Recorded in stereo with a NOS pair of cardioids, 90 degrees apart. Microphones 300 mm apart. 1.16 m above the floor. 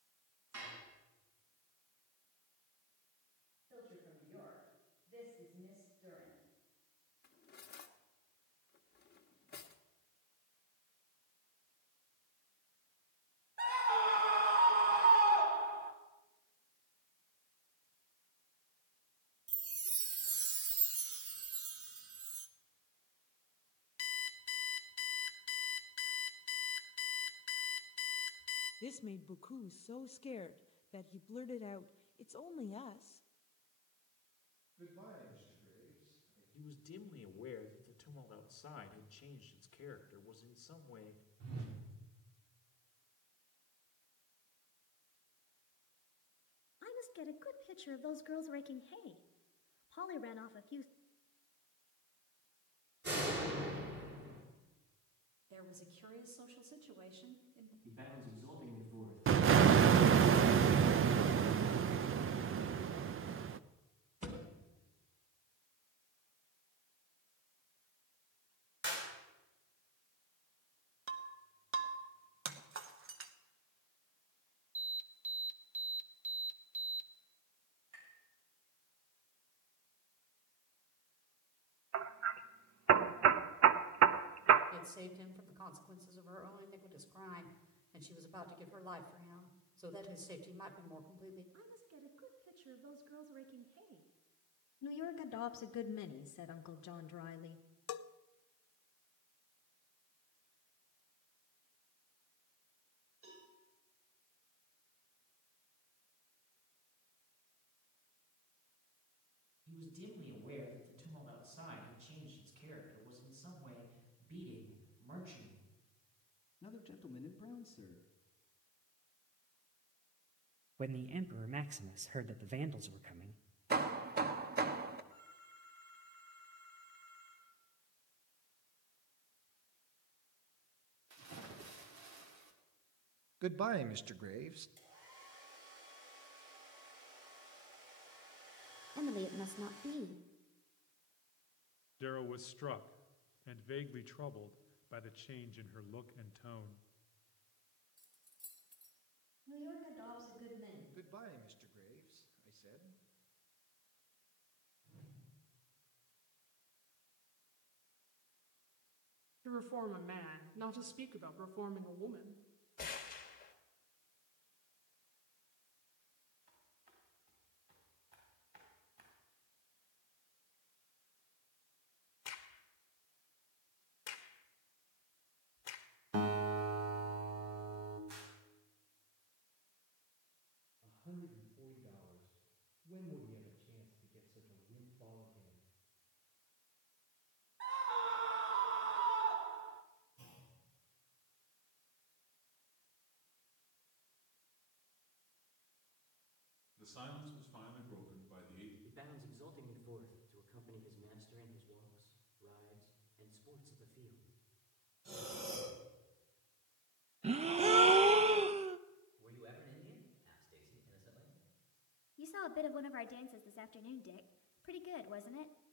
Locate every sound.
0.5 s dishes clattering: 60° right, 8 m
3.7 s a woman speaking: 45° right, 9.5 m
7.2 s cutlery clinking: 30° left, 1.2 m
13.6 s a scream: 30° right, 1.3 m
19.5 s a chime: 50° right, 1.0 m
24.0 s an alarm clock: 45° left, 1.3 m
28.8 s a woman speaking: 20° left, 0.5 m
34.8 s a man speaking: 60° right, 9 m
36.5 s a man speaking: 45° left, 1.3 m
41.4 s a whoosh: 55° right, 2 m
46.8 s a woman speaking: 40° left, 1.1 m
53.0 s a door slam: 35° right, 4 m
55.5 s a woman speaking: 60° right, 2.5 m
57.8 s a man speaking: 55° right, 7 m
59.3 s an explosion: 40° right, 0.6 m
64.2 s a thud: 25° right, 3 m
68.8 s a clap: 35° right, 5.5 m
71.1 s breaking glass: 45° right, 1.1 m
74.8 s an alarm: 25° right, 1.1 m
77.9 s tapping: 70° right, 5.5 m
81.9 s hammering: 55° right, 0.8 m
84.7 s a woman speaking: 15° right, 2.5 m
91.5 s a woman speaking: 50° right, 1.3 m
94.8 s a woman speaking: 65° left, 1.0 m
97.9 s a bell: 60° left, 0.6 m
103.2 s a cowbell: 45° right, 9 m
109.7 s a man speaking: 40° right, 9.5 m
116.6 s a man speaking: 10° left, 1.8 m
120.8 s a man speaking: 25° right, 0.7 m
123.7 s hammering: 30° right, 1.0 m
125.1 s a phone ringing: 35° right, 9 m
131.1 s a splash: 60° right, 1.9 m
133.4 s a man speaking: 60° right, 0.7 m
134.8 s a hair dryer: 40° right, 5.5 m
138.9 s a woman speaking: 15° right, 1.3 m
142.0 s a man speaking: 45° left, 0.8 m
148.0 s keys jangling: 15° right, 2.5 m
149.5 s a woman speaking: 45° right, 6.5 m
150.9 s a man speaking: 60° right, 1.5 m
154.8 s a whoosh: 50° right, 5 m
159.4 s a woman speaking: 55° right, 1.6 m
162.8 s a gunshot: 25° left, 1.4 m
166.5 s footsteps: 30° right, 5.5 m
172.2 s a crack: 55° left, 1.3 m
176.1 s a guitar: 55° right, 2 m
178.1 s a clap: 70° right, 8.5 m
180.8 s a man speaking: 25° right, 4.5 m
187.6 s a scream: 40° right, 0.6 m
190.2 s a clunk: 70° right, 5.5 m
196.8 s a man speaking: 65° right, 7.5 m
198.8 s a man speaking: 40° right, 5 m
205.1 s breathing: 55° right, 6 m
207.2 s a gasp: 20° right, 0.5 m
209.2 s a man speaking: 40° right, 6 m
212.2 s a woman speaking: 45° left, 1.1 m